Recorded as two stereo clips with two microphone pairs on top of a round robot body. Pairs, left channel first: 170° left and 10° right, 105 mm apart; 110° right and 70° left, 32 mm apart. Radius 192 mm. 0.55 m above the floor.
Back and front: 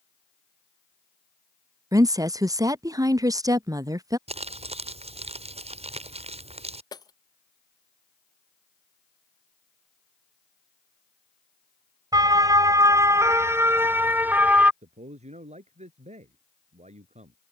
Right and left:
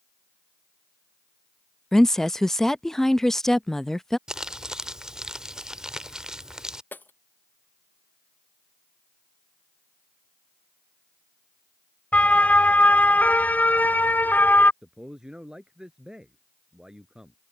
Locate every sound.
1.9 s a woman speaking: 30° right
4.3 s crumpling: straight ahead
6.9 s breaking glass: 135° right
12.1 s a siren: 65° right; by 14.7 s 85° right
14.8 s a man speaking: straight ahead